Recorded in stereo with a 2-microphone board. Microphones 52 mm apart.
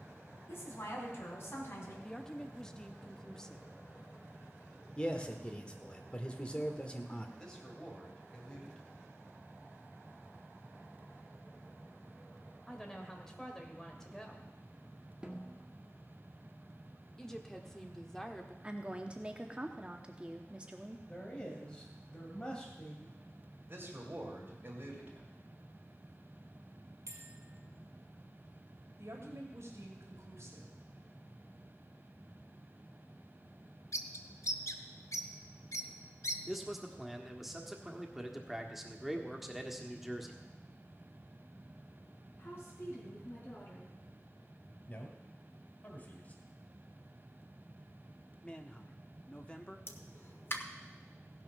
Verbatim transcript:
This is why other turtles sometimes... The argument was deemed conclusive. Yes, said Gideon's boy, but his reserve does him honor. This reward eluded. I don't know how much farther you want it to go. Egypt had seemed desirable. I'm going to make a confidant of you, Mister Wing. There is. There must be. This reward eluded. The argument was deemed conclusive. This was the plan that was subsequently put into practice in the great works at Edison, New Jersey. How speedy with my daughter? No, I refused. Manhunter, November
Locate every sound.
0.5 s a woman speaking: 55° left (ahead or behind), 3.5 m
2.0 s a woman speaking: 15° left (ahead or behind), 0.7 m
5.0 s a man speaking: 20° left (ahead or behind), 1.3 m
7.4 s a man speaking: 15° left (ahead or behind), 2.5 m
12.7 s a woman speaking: 10° left (ahead or behind), 1.9 m
15.2 s a snare drum: 20° right (ahead or behind), 1.4 m
17.2 s a woman speaking: 10° left (ahead or behind), 1.3 m
18.6 s a woman speaking: 20° right (ahead or behind), 0.9 m
21.1 s a man speaking: 20° left (ahead or behind), 2.5 m
23.7 s a man speaking: 40° right (ahead or behind), 2.5 m
27.1 s a bell: 80° right, 1.6 m
29.0 s a woman speaking: 65° right (ahead or behind), 2.5 m
33.9 s a bird: 80° left, 0.8 m
36.5 s a man speaking: 5° right (ahead or behind), 1.3 m
42.4 s a woman speaking: 45° left (ahead or behind), 5 m
44.9 s a man speaking: 35° left (ahead or behind), 2.5 m
48.4 s a man speaking: 20° left (ahead or behind), 0.9 m
49.9 s a pop: 50° left (ahead or behind), 1.0 m